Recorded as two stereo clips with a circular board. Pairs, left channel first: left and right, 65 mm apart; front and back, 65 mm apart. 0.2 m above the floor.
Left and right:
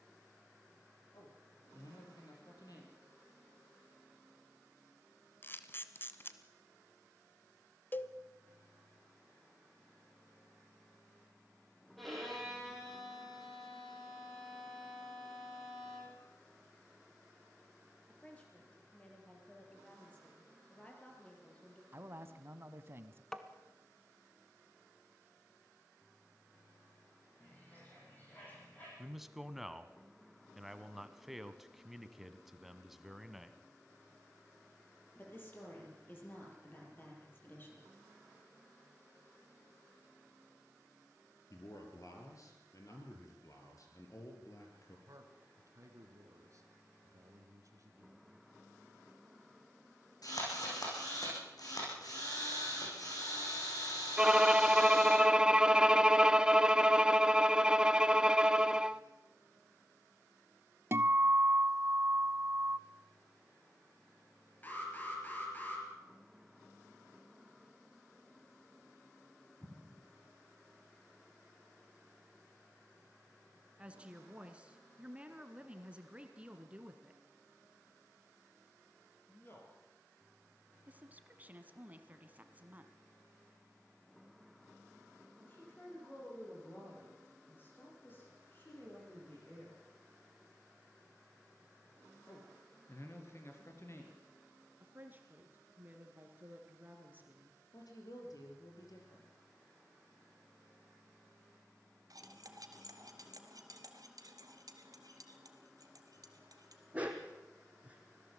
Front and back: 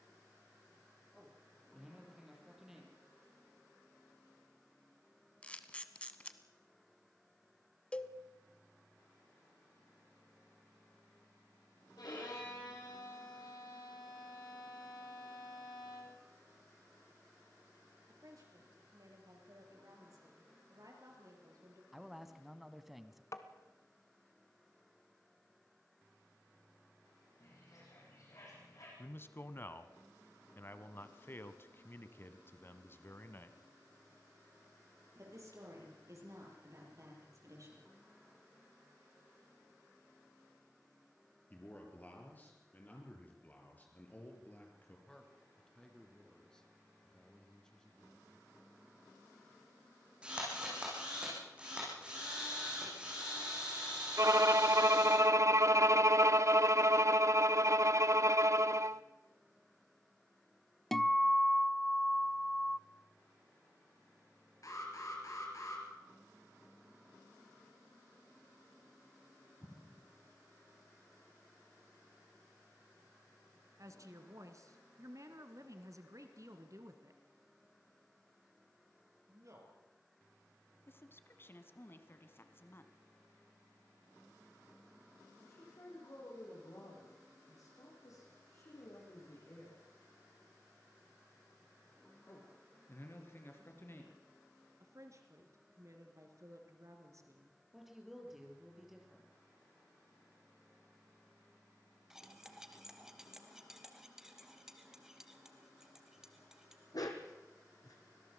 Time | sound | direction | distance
1.1 | a man speaking | 100° left | 6 m
5.4 | a camera shutter | 65° left | 1.0 m
7.9 | a cowbell | 60° left | 0.7 m
12.0 | a violin | 5° left | 6.5 m
18.1 | a woman speaking | 160° left | 4.5 m
21.9 | a man speaking | 90° right | 1.2 m
23.3 | tapping | 10° left | 1.3 m
27.4 | a bird | 30° left | 9.5 m
29.0 | a man speaking | 5° right | 1.2 m
35.1 | a woman speaking | 145° left | 6.5 m
41.5 | a man speaking | 65° left | 4.5 m
45.1 | a man speaking | 75° right | 3 m
50.2 | a drill | 105° left | 8.5 m
54.2 | a violin | 165° right | 0.5 m
60.9 | a guitar | 80° right | 0.6 m
64.6 | an alarm | 30° left | 4.5 m
69.6 | an explosion | 55° left | 4.5 m
73.8 | a woman speaking | 160° right | 1.9 m
79.3 | a man speaking | 145° left | 4.5 m
80.9 | a woman speaking | 35° right | 1.5 m
85.4 | a woman speaking | 35° left | 9 m
92.3 | a man speaking | 50° left | 3 m
94.8 | a woman speaking | 145° right | 3 m
97.7 | a woman speaking | 95° left | 5 m
102.1 | cutlery clinking | 95° right | 1.6 m
106.9 | a dog barking | 20° right | 2.5 m